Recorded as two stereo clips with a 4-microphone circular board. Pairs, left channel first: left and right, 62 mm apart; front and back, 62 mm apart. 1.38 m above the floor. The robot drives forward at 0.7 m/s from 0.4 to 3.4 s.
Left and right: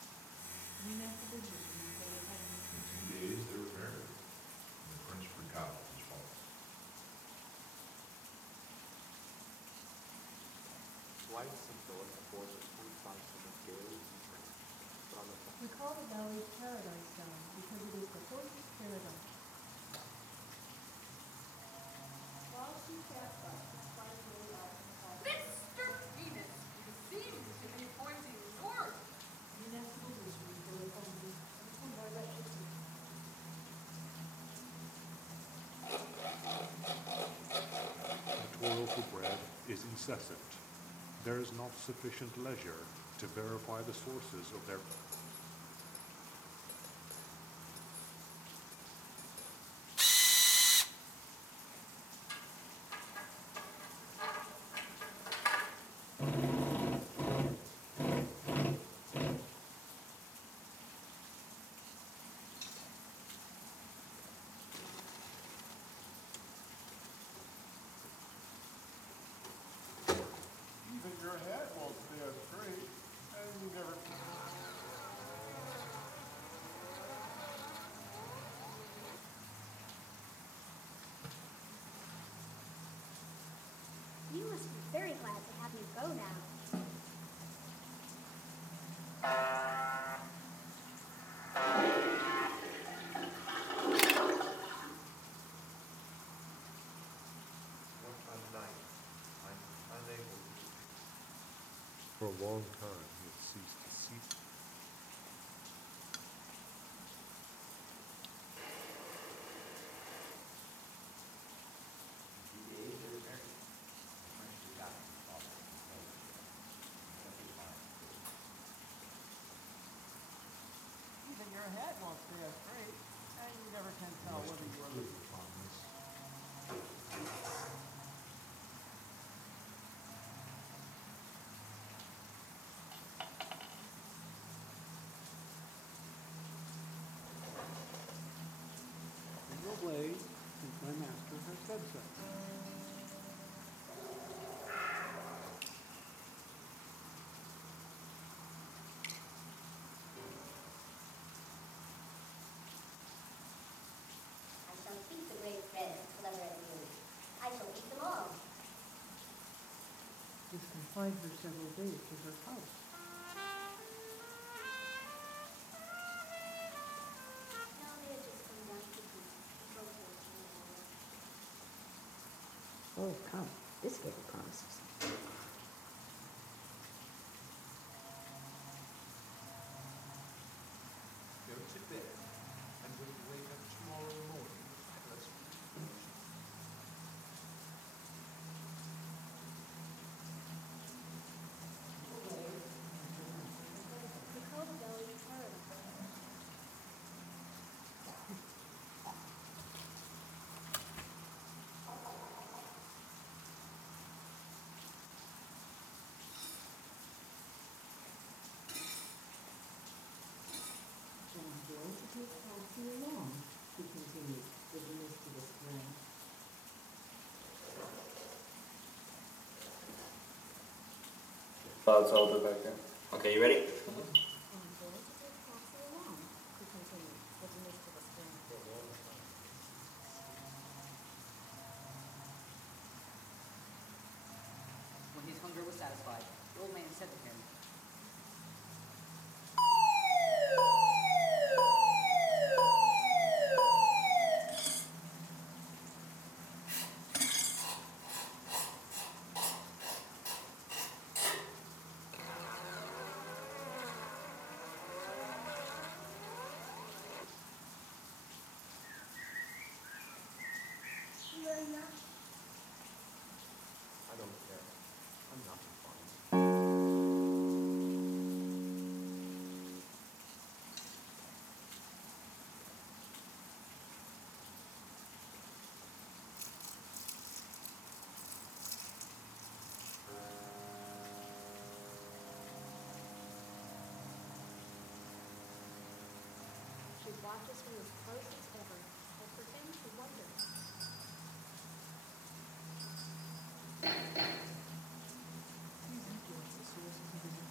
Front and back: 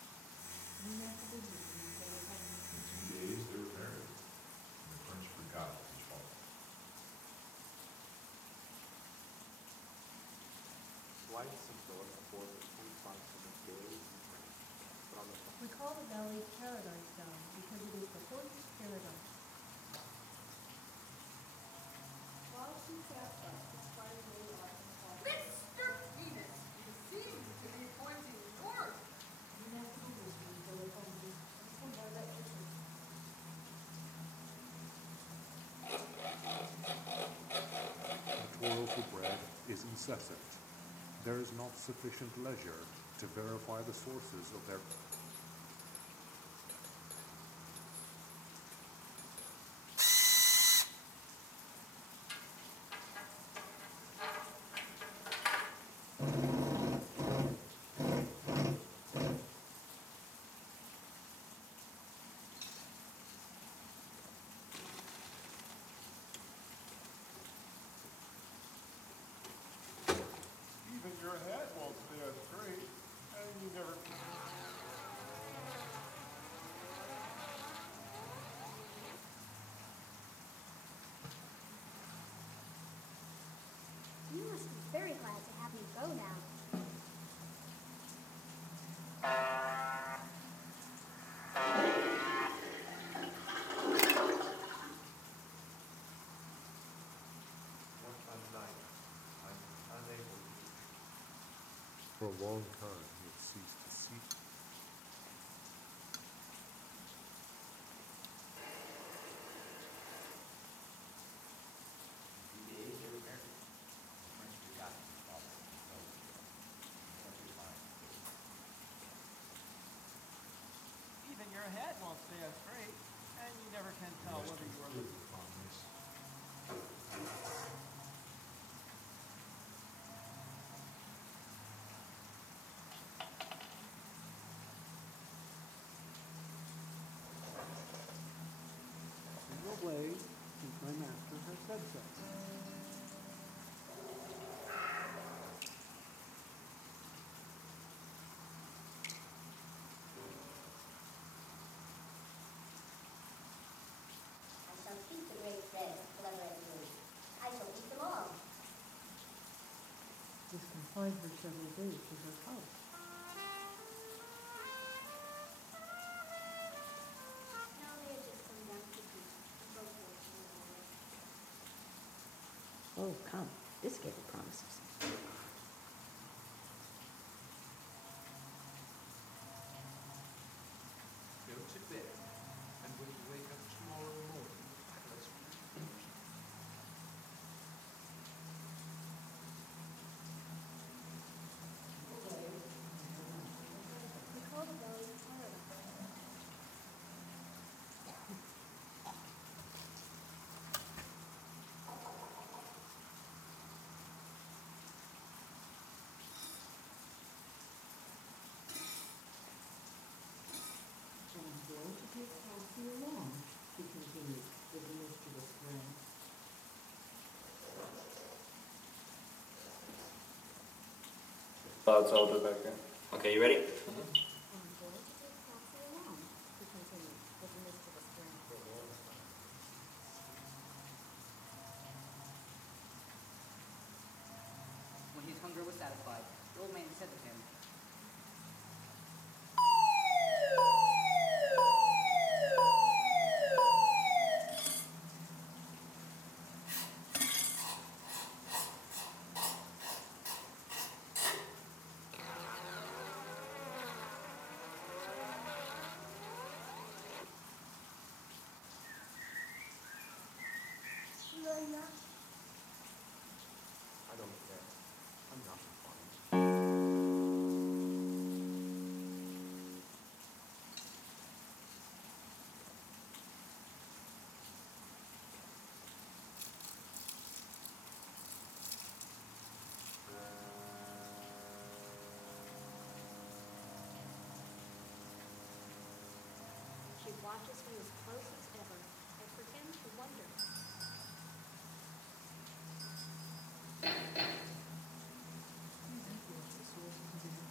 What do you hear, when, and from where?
0.8 s a woman speaking: 160° right, 1.8 m; by 2.6 s 170° right, 3 m
2.7 s a man speaking: 155° left, 7 m
11.3 s a man speaking: 165° right, 1.5 m
15.6 s a woman speaking: 120° right, 1.2 m
19.9 s a crack: 150° left, 8 m
22.5 s a woman speaking: 120° left, 2.5 m
25.2 s a shout: 170° left, 4 m
29.5 s a woman speaking: 160° left, 4 m
35.8 s an alarm clock: 50° left, 2 m
38.4 s a man speaking: 160° left, 0.7 m
44.9 s cutlery clinking: 120° right, 3 m
50.0 s a drill: straight behind, 0.5 m
52.3 s scissors: 90° left, 2 m
56.2 s a drill: 150° left, 0.6 m
62.6 s a dropped coin: 135° left, 4.5 m
64.7 s crumpling: 95° left, 1.0 m
70.8 s a man speaking: 75° left, 2.0 m
74.0 s a zipper: 85° left, 0.8 m
81.0 s a splash: 155° right, 1.5 m
84.3 s a woman speaking: 145° left, 1.4 m
86.7 s a snare drum: 55° left, 0.8 m
89.2 s a buzzer: 80° left, 1.8 m
91.5 s a toilet flushing: 140° left, 4.5 m
93.9 s a camera shutter: straight behind, 0.6 m
98.0 s a man speaking: straight behind, 4.5 m
102.2 s a man speaking: 140° right, 0.5 m
104.3 s a bell: 170° right, 0.6 m
108.6 s a drawer: straight behind, 4 m
112.3 s a man speaking: 135° right, 3 m
118.2 s a pop: 140° left, 6 m
121.2 s a man speaking: 100° right, 0.8 m
124.2 s a man speaking: 85° left, 2.5 m
126.6 s crushing: 175° left, 7 m
132.9 s a dropped coin: 110° right, 0.8 m
137.2 s a squeak: 140° left, 2 m
139.5 s a man speaking: 150° left, 0.6 m
142.1 s a guitar: 155° left, 4.5 m
143.9 s a bird: 160° left, 4.5 m
145.6 s dripping: 155° left, 3 m
150.2 s a piano: 160° left, 6 m
154.7 s a woman speaking: 170° left, 5.5 m
160.5 s a woman speaking: 155° left, 0.9 m
162.9 s a trumpet: 170° right, 1.1 m
167.8 s a woman speaking: 165° right, 5 m
173.0 s a woman speaking: 80° left, 0.6 m
175.0 s a gunshot: 120° left, 2 m
181.5 s a man speaking: 100° left, 2 m
185.8 s a snare drum: 100° left, 2 m
191.9 s a man speaking: 165° left, 7.5 m
194.3 s a woman speaking: 175° right, 1.5 m
195.7 s a toilet flushing: 70° left, 1.7 m
198.1 s throat clearing: 105° right, 0.7 m
199.6 s sawing: 145° left, 1.1 m
201.9 s knocking: 140° left, 7.5 m
206.3 s dishes clattering: 170° left, 8.5 m
211.3 s a woman speaking: 120° right, 2.5 m
217.3 s a squeak: 150° left, 4.5 m
221.9 s an alarm: 80° left, 1.2 m
224.5 s a woman speaking: 140° right, 1.1 m
228.5 s a man speaking: 170° right, 4.5 m
235.1 s a man speaking: 110° left, 2 m
239.6 s a fire alarm: 65° left, 2.5 m
244.5 s dishes clattering: 55° left, 0.9 m
246.7 s writing: 135° left, 4.5 m
252.1 s a zipper: 60° left, 0.5 m
258.8 s a bird: 140° left, 6.5 m
261.3 s a child speaking: 170° left, 1.1 m
264.1 s a man speaking: 160° right, 3.5 m
266.3 s a guitar: 95° right, 0.6 m
270.7 s a dropped coin: 125° left, 3.5 m
276.4 s crumpling: 60° left, 2 m
280.1 s a piano: 120° left, 4.5 m
287.0 s a woman speaking: 85° left, 1.3 m
290.4 s a doorbell: 155° left, 6 m
293.8 s hammering: 135° right, 2.5 m
295.9 s a woman speaking: 55° left, 1.2 m